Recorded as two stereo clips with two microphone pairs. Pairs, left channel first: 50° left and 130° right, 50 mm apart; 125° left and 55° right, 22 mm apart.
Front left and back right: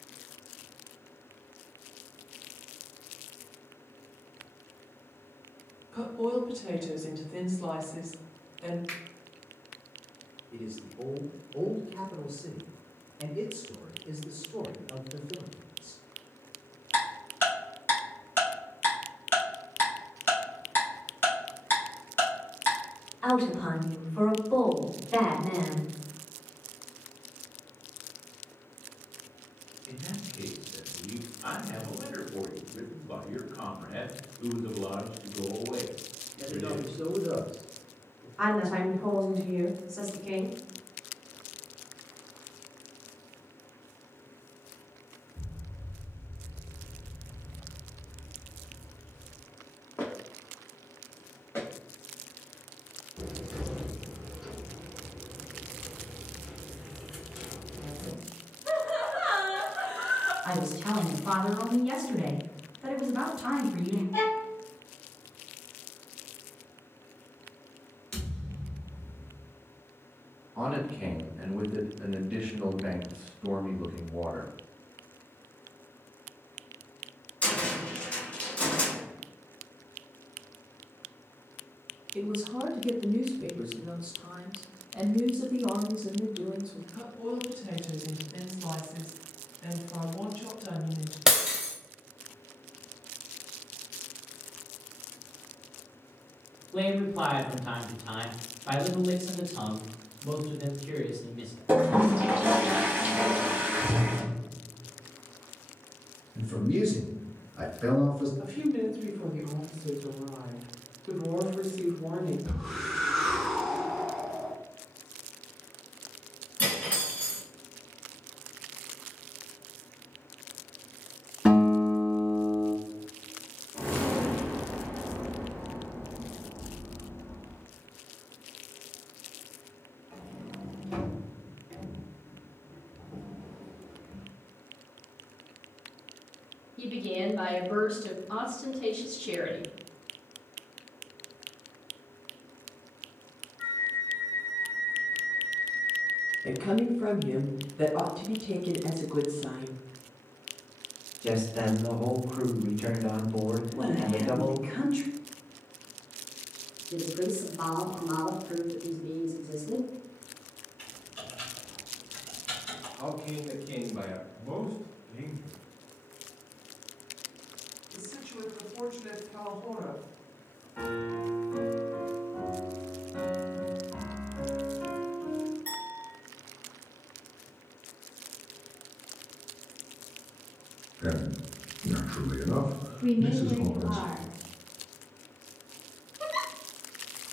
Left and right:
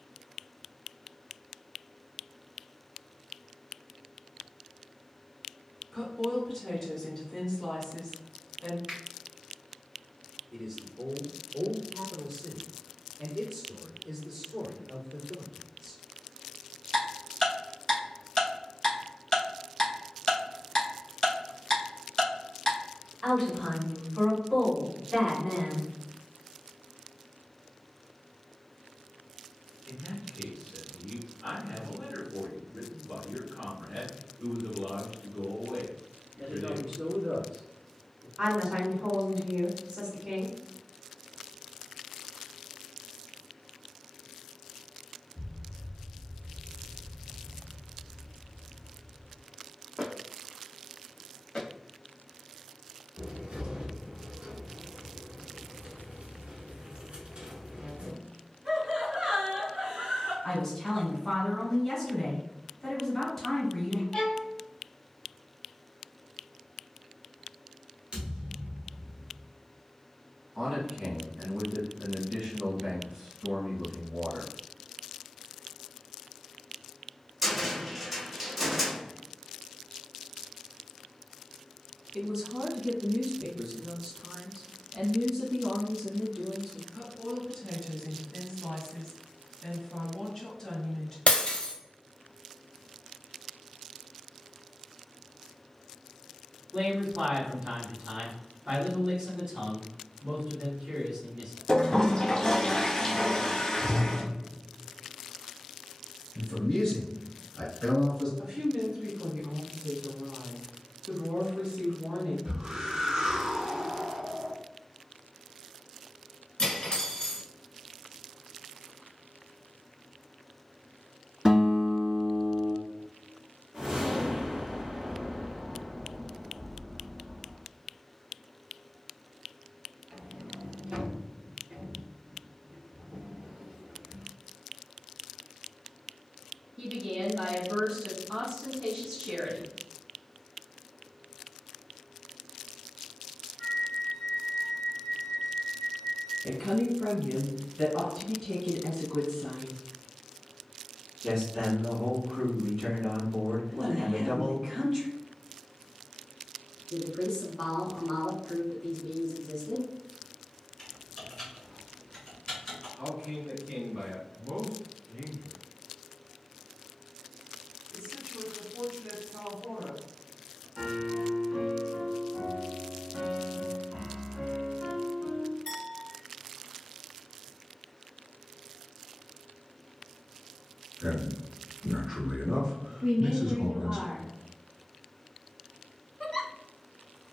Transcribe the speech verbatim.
Cut boiled potatoes into thin slices, then... It is the old, old capital city, and its story is the story of the Philippines. Out upon you for a bold, bad man. In that case, said he, I have a letter for you, written by your comrade, who was obliged to go away. And it is so with us. I'm that I'm calling to you, says the king. I was telling your father only yesterday that it was about time for you to... On it came, and with it an additional bank of stormy-looking water. It was hard to get the newspapers in those times, and news of the armies and their doings would cut boiled potatoes into thin slices, then fry one chopped onion into... Wade replied from time to time by little licks of the tongue, most of them curiously missed. And for music, I fell off as... A few minutes before the officers arrived, the dwarf received warning. He began by a burst of ostentatious charity. And coming from him, that ought to be taken as a good sign. Just then the whole crew returned on board, well, and a double country. Did the priests of Baal or Moloch prove that these beings existed? How came the king by a most dangerous? The Situate, the fortunate Califora. And naturally enough, Missus Lawrence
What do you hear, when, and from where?
5.9 s a woman speaking: 110° left, 1.1 m
8.9 s a finger snap: 20° right, 1.7 m
10.5 s a man speaking: 20° left, 1.8 m
16.9 s ticking: 65° left, 1.2 m
23.2 s a woman speaking: 80° left, 1.5 m
29.9 s a man speaking: 40° left, 1.6 m
36.4 s a woman speaking: 105° right, 1.5 m
38.4 s a woman speaking: 40° right, 1.4 m
45.4 s an explosion: 85° right, 0.8 m
50.0 s footsteps: 5° left, 1.2 m; by 51.7 s 85° left, 1.1 m
53.2 s a cupboard door: 45° right, 0.7 m
58.6 s laughter: 20° right, 1.5 m
60.4 s a woman speaking: 160° left, 1.1 m
64.1 s a violin: 75° left, 0.8 m
68.1 s a thud: 25° right, 1.2 m
70.5 s a man speaking: 95° right, 1.2 m
77.4 s a cupboard door: 30° left, 1.0 m
82.1 s a woman speaking: 105° right, 1.1 m
86.9 s a woman speaking: 70° left, 2.0 m
91.3 s breaking glass: 145° left, 0.7 m
96.7 s a man speaking: 35° right, 1.3 m
101.7 s a toilet flushing: 175° left, 0.7 m
106.3 s a man speaking: 115° left, 1.1 m
108.4 s a woman speaking: 40° right, 1.4 m
112.5 s a whoosh: 35° right, 0.6 m
116.6 s cutlery clinking: 90° left, 1.0 m
121.5 s a guitar: 100° right, 1.5 m
123.7 s a whoosh: straight ahead, 1.2 m
130.1 s a sliding door: 50° right, 0.9 m
136.8 s a woman speaking: 5° left, 1.2 m
143.6 s a flute: 85° left, 1.6 m
146.4 s a woman speaking: 155° left, 1.2 m
151.2 s a man speaking: 45° left, 1.3 m
153.7 s a woman speaking: 10° left, 1.6 m
156.9 s a woman speaking: 95° left, 1.4 m
160.8 s typing on a keyboard: 90° left, 1.2 m
163.0 s a man speaking: 45° right, 1.9 m
164.3 s a man speaking: 110° left, 1.2 m
167.9 s a woman speaking: 20° right, 1.7 m
170.8 s a piano: 5° left, 0.6 m
175.7 s a clink: 80° left, 1.2 m
181.0 s a man speaking: 35° right, 1.3 m
183.0 s a woman speaking: 95° right, 1.2 m
186.2 s a giggle: 95° left, 0.6 m